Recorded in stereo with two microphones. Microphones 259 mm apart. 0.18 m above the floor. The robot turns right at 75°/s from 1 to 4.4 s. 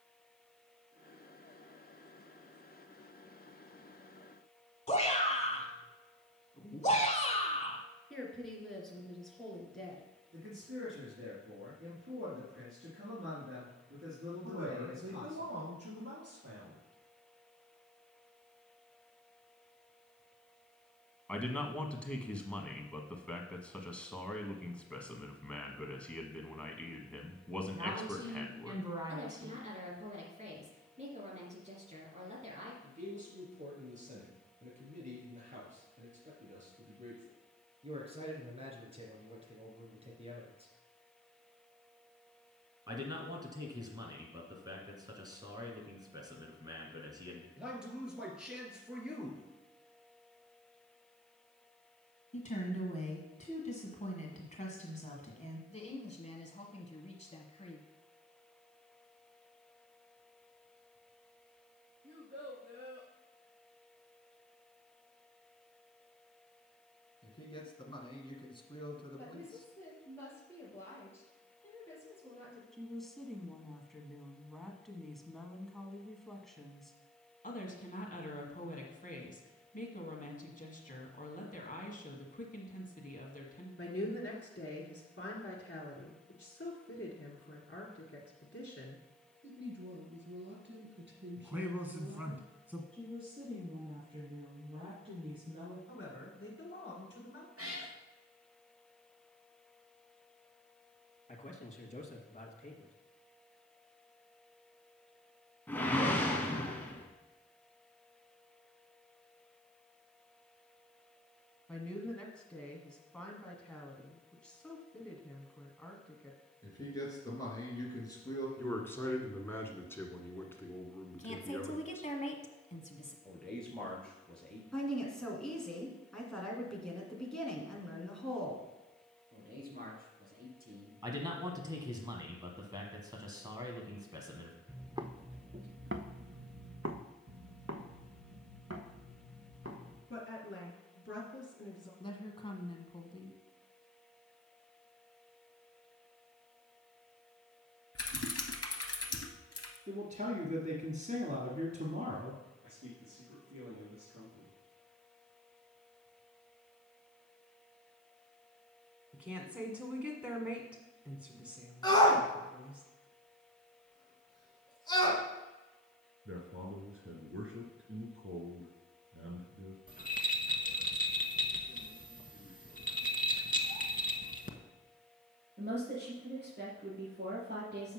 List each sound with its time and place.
4.9 s a shout: 25° left (ahead or behind), 1.1 m
8.1 s a woman speaking: centre (ahead or behind), 3 m
10.3 s a man speaking: 55° right (ahead or behind), 3 m
14.4 s a man speaking: 65° right (ahead or behind), 4.5 m
21.3 s a man speaking: 5° left (ahead or behind), 1.1 m
27.8 s a woman speaking: 15° right (ahead or behind), 1.8 m
29.1 s a woman speaking: 25° right (ahead or behind), 2.5 m
32.8 s a man speaking: 30° right (ahead or behind), 4 m
37.8 s a man speaking: 25° right (ahead or behind), 2.5 m
42.9 s a man speaking: 15° right (ahead or behind), 2.5 m
47.6 s a man speaking: 5° right (ahead or behind), 2.5 m
52.3 s a woman speaking: 30° left (ahead or behind), 1.7 m
55.7 s a woman speaking: 25° left (ahead or behind), 1.0 m
62.0 s a child speaking: 20° right (ahead or behind), 5 m
67.2 s a man speaking: 20° left (ahead or behind), 1.8 m
69.2 s a woman speaking: 10° left (ahead or behind), 3.5 m
72.7 s a woman speaking: centre (ahead or behind), 1.2 m
77.4 s a woman speaking: 30° left (ahead or behind), 1.8 m
83.8 s a woman speaking: 45° left (ahead or behind), 1.7 m
89.4 s a woman speaking: 45° right (ahead or behind), 3 m
91.4 s a man speaking: 5° right (ahead or behind), 1.9 m
92.9 s a woman speaking: 20° right (ahead or behind), 3 m
95.9 s a man speaking: 45° left (ahead or behind), 1.8 m
97.6 s a cat meowing: 60° right (ahead or behind), 4 m
101.3 s a man speaking: 30° left (ahead or behind), 1.4 m
105.7 s a whoosh: 10° left (ahead or behind), 1.5 m
111.7 s a woman speaking: 5° left (ahead or behind), 1.7 m
116.6 s a man speaking: 15° left (ahead or behind), 3.5 m
118.6 s a man speaking: 10° left (ahead or behind), 1.4 m
121.1 s a woman speaking: 30° left (ahead or behind), 1.3 m
123.2 s a man speaking: 5° left (ahead or behind), 2.5 m
124.7 s a woman speaking: centre (ahead or behind), 2 m
129.3 s a man speaking: 35° right (ahead or behind), 3 m
131.0 s a man speaking: 15° right (ahead or behind), 1.3 m
134.7 s footsteps: 10° right (ahead or behind), 1.2 m; by 140.0 s 60° right (ahead or behind), 3 m
140.1 s a woman speaking: 45° left (ahead or behind), 3 m
142.0 s a woman speaking: 20° left (ahead or behind), 1.1 m
147.9 s typing on a keyboard: 70° left (ahead or behind), 1.2 m
149.9 s a man speaking: 30° right (ahead or behind), 1.4 m
152.6 s a man speaking: 55° right (ahead or behind), 4 m
159.1 s a woman speaking: 5° right (ahead or behind), 1.6 m
161.8 s a shout: 15° left (ahead or behind), 2.0 m
166.2 s a man speaking: 60° right (ahead or behind), 3 m
169.9 s a rattle: 35° left (ahead or behind), 0.9 m
175.6 s a woman speaking: 40° right (ahead or behind), 4.5 m